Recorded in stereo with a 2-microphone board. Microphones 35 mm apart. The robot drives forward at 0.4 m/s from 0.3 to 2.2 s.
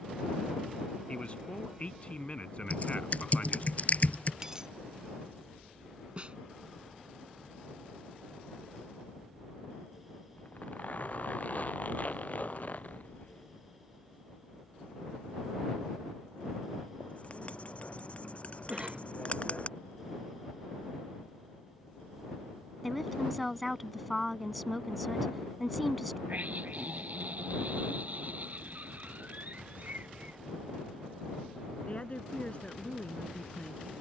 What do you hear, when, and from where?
1.1 s a man speaking: 35° left (ahead or behind)
2.7 s typing on a keyboard: 45° left (ahead or behind)
4.4 s a dropped coin: 20° right (ahead or behind)
6.2 s a snare drum: 35° right (ahead or behind)
10.4 s a zipper: 45° left (ahead or behind)
17.0 s writing: 35° left (ahead or behind)
18.7 s a cough: 25° right (ahead or behind)
22.8 s a woman speaking: centre (ahead or behind)
26.3 s a scream: 50° right (ahead or behind)
31.9 s a woman speaking: 35° left (ahead or behind)